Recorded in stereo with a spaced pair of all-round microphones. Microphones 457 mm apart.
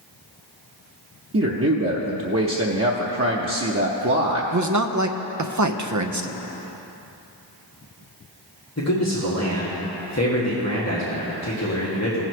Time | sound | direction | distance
1.3 | a man speaking | 30° right (ahead or behind) | 0.7 m
4.5 | a man speaking | 40° right (ahead or behind) | 0.5 m
8.8 | a man speaking | 35° left (ahead or behind) | 1.7 m